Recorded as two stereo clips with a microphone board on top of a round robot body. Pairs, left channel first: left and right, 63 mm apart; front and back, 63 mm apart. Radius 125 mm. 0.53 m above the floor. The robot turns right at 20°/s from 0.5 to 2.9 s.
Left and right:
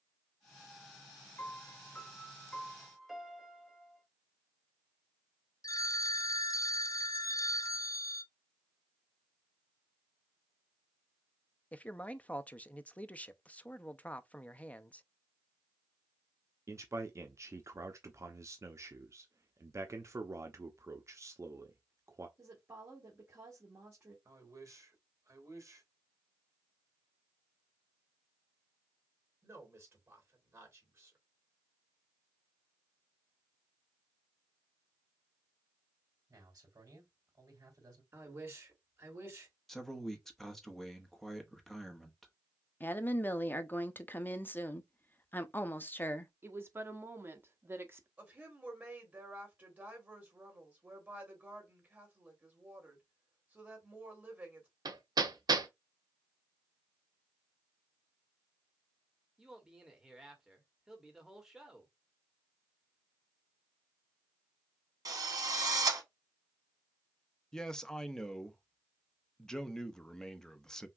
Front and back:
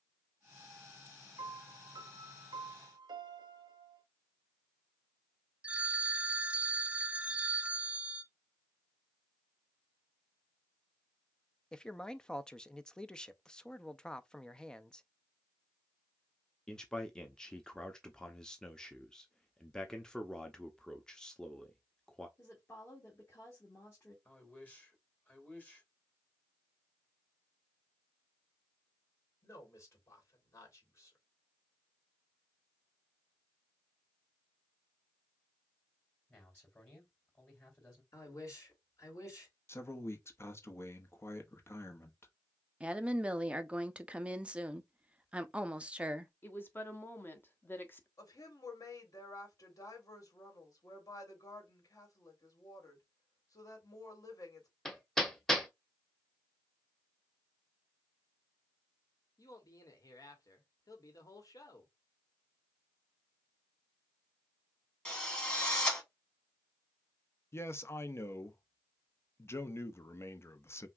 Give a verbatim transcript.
If your mind falters in its leadership, the sword will drop from your hands. Inch by inch he crouched upon his snowshoes, and beckoned for Rod to approach slowly. Qui- Does it follow that because the monster... I wish... I wish... No, Mister Boffin, not you, sir. Now, Sophronia, only half a dozen... I wish... I wish... Several weeks passed away in quiet retirement. Adam and Millie are going to come in soon. I'm almost sure. It was but a moment that... Exp- of him were made thereafter divers runnels, whereby the garden Catholic is watered, so that more living its... You won't be in it hereafter. He'll be the whole show. Yes, I know. Joe knew the remainder of the sit.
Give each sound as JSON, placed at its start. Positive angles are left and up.
{"t": 1.4, "sound": "a piano", "azimuth_deg": 150, "distance_m": 0.6}
{"t": 5.6, "sound": "a phone ringing", "azimuth_deg": 110, "distance_m": 0.7}
{"t": 11.7, "sound": "a man speaking", "azimuth_deg": 60, "distance_m": 0.6}
{"t": 16.7, "sound": "a man speaking", "azimuth_deg": -75, "distance_m": 0.8}
{"t": 22.4, "sound": "a woman speaking", "azimuth_deg": -50, "distance_m": 2.0}
{"t": 24.2, "sound": "a man speaking", "azimuth_deg": -65, "distance_m": 2.0}
{"t": 29.4, "sound": "a man speaking", "azimuth_deg": -45, "distance_m": 3.0}
{"t": 36.3, "sound": "a man speaking", "azimuth_deg": -60, "distance_m": 3.5}
{"t": 38.1, "sound": "a man speaking", "azimuth_deg": -40, "distance_m": 3.0}
{"t": 39.7, "sound": "a man speaking", "azimuth_deg": 10, "distance_m": 1.2}
{"t": 42.8, "sound": "a woman speaking", "azimuth_deg": 120, "distance_m": 0.7}
{"t": 46.4, "sound": "a woman speaking", "azimuth_deg": -45, "distance_m": 1.4}
{"t": 48.2, "sound": "a woman speaking", "azimuth_deg": -30, "distance_m": 2.0}
{"t": 54.9, "sound": "hammering", "azimuth_deg": -85, "distance_m": 1.0}
{"t": 59.4, "sound": "a man speaking", "azimuth_deg": -5, "distance_m": 1.5}
{"t": 65.0, "sound": "a drill", "azimuth_deg": -70, "distance_m": 2.5}
{"t": 67.5, "sound": "a man speaking", "azimuth_deg": 15, "distance_m": 0.8}